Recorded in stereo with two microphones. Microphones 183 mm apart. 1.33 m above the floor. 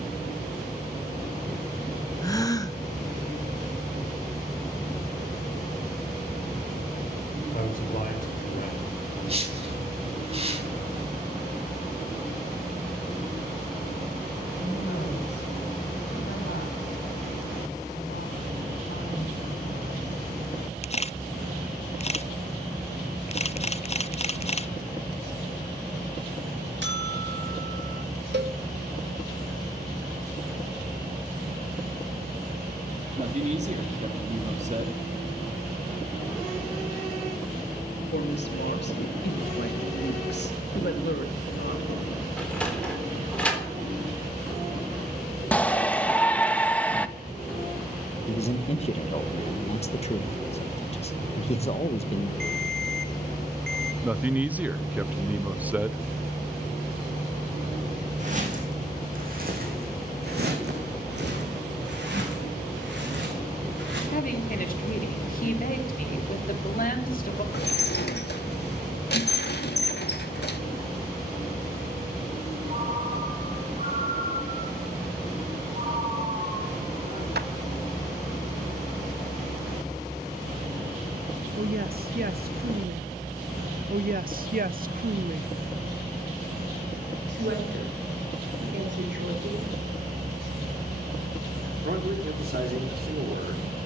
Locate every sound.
2.2 s a gasp: 20° left (ahead or behind), 0.7 m
7.5 s a man speaking: 50° left (ahead or behind), 4.5 m
9.2 s a whoosh: 35° right (ahead or behind), 4 m
14.6 s a woman speaking: 70° left (ahead or behind), 8 m
20.8 s a camera shutter: 35° left (ahead or behind), 0.5 m
26.8 s a buzzer: 85° right, 2 m
28.3 s a cowbell: 75° right (ahead or behind), 1.3 m
33.2 s a man speaking: 40° right (ahead or behind), 2.5 m
38.1 s a woman speaking: 70° left (ahead or behind), 2.5 m
42.4 s a sliding door: 5° left (ahead or behind), 3.5 m
45.5 s a shout: 5° left (ahead or behind), 1.5 m
48.3 s a man speaking: 35° left (ahead or behind), 1.4 m
52.4 s a ringtone: 55° right (ahead or behind), 2 m
54.0 s a man speaking: 10° right (ahead or behind), 0.5 m
58.2 s footsteps: 45° right (ahead or behind), 5 m; by 64.0 s 80° right, 7 m
64.1 s a woman speaking: 50° left (ahead or behind), 2.5 m
67.5 s dishes clattering: 65° left (ahead or behind), 1.3 m
72.7 s a ringtone: 40° right (ahead or behind), 6 m
77.3 s a clap: 65° right (ahead or behind), 1.5 m
81.6 s a woman speaking: 60° right (ahead or behind), 0.9 m
83.9 s a woman speaking: 50° right (ahead or behind), 0.6 m
87.3 s a woman speaking: 80° right, 4 m
91.8 s a man speaking: 60° right (ahead or behind), 4 m